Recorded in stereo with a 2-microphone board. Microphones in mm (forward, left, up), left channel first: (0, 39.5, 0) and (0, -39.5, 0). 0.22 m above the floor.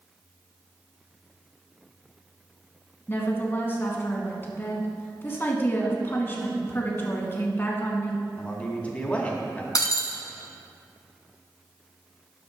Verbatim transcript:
Nevertheless, after I went to bed, this idea of punishment and purgatory came back on me. How long do you need to be away?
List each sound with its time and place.
3.1 s a woman speaking: 30° left (ahead or behind), 2 m
8.4 s a man speaking: 15° left (ahead or behind), 2.0 m
9.8 s breaking glass: 50° left (ahead or behind), 1.4 m